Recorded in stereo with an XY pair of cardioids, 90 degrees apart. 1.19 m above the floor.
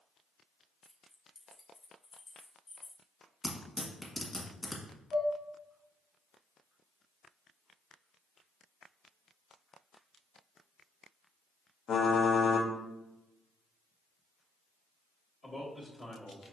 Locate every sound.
0.8 s keys jangling: straight ahead, 0.8 m; by 3.0 s 60° left, 2.0 m
3.4 s tearing paper: 15° left, 1.4 m
5.1 s dishes clattering: 65° left, 2 m
11.9 s typing on a keyboard: 70° left, 0.9 m
15.4 s a man speaking: 30° left, 1.4 m